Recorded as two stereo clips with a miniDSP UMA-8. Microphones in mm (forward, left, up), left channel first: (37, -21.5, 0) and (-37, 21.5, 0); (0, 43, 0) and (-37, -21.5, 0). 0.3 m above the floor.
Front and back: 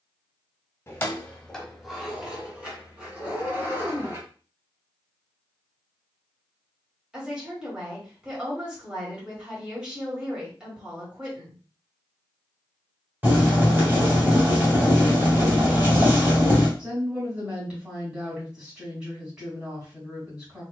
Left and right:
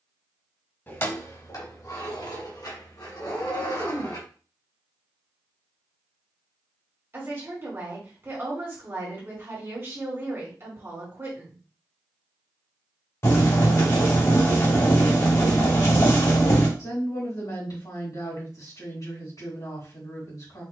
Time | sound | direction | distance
0.9 | keys jangling | 15° left | 1.0 m
3.2 | a cat meowing | 95° left | 2.5 m
7.1 | a woman speaking | 140° right | 1.8 m
13.2 | boiling | 90° left | 1.8 m
16.8 | a woman speaking | 70° left | 2.5 m